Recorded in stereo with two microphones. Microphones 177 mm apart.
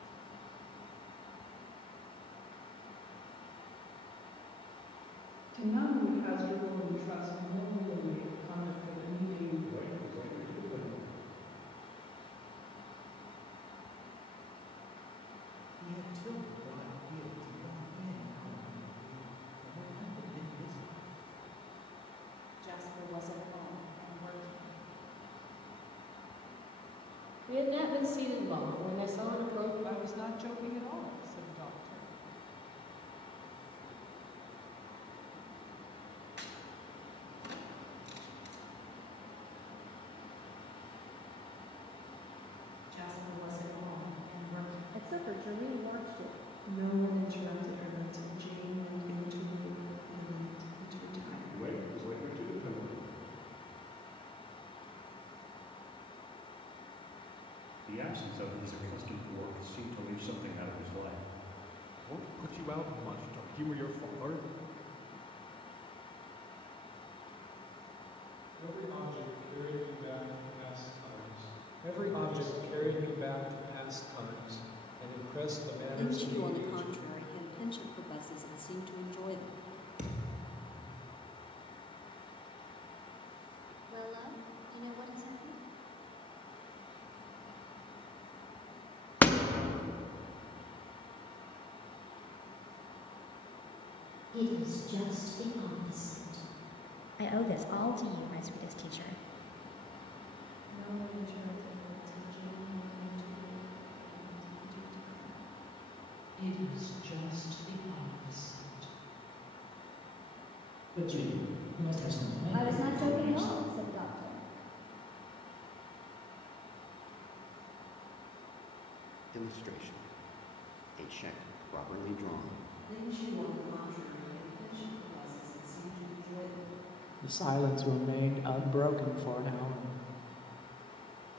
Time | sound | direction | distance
5.5 | a woman speaking | 45° right (ahead or behind) | 2 m
9.6 | a man speaking | 65° right (ahead or behind) | 2.5 m
15.8 | a man speaking | 20° right (ahead or behind) | 1.2 m
22.6 | a woman speaking | 75° right (ahead or behind) | 2 m
27.5 | a woman speaking | 35° right (ahead or behind) | 1.5 m
29.8 | a woman speaking | 5° right (ahead or behind) | 1.2 m
36.4 | a crack | 80° right | 1.0 m
42.9 | a woman speaking | 80° right | 3 m
44.9 | a woman speaking | 55° right (ahead or behind) | 0.5 m
46.7 | a woman speaking | 65° right (ahead or behind) | 1.6 m
51.5 | a man speaking | 20° right (ahead or behind) | 2.5 m
57.9 | a man speaking | 55° right (ahead or behind) | 1.1 m
62.0 | a man speaking | 10° right (ahead or behind) | 1.0 m
68.6 | a man speaking | 45° right (ahead or behind) | 3.5 m
71.8 | a man speaking | 20° right (ahead or behind) | 1.3 m
76.0 | a woman speaking | 30° left (ahead or behind) | 0.7 m
80.0 | a thud | 45° right (ahead or behind) | 1.5 m
83.9 | a woman speaking | 25° right (ahead or behind) | 0.9 m
89.2 | a door slam | 10° left (ahead or behind) | 0.6 m
94.3 | a woman speaking | 30° right (ahead or behind) | 1.4 m
97.2 | a woman speaking | 80° left | 0.6 m
100.7 | a woman speaking | 60° right (ahead or behind) | 3 m
106.4 | a woman speaking | 40° right (ahead or behind) | 3 m
111.0 | a man speaking | 30° right (ahead or behind) | 3.5 m
112.5 | a woman speaking | 30° right (ahead or behind) | 0.9 m
119.3 | a man speaking | 40° left (ahead or behind) | 0.6 m
122.9 | a woman speaking | 80° right | 3.5 m
127.2 | a woman speaking | 25° left (ahead or behind) | 0.6 m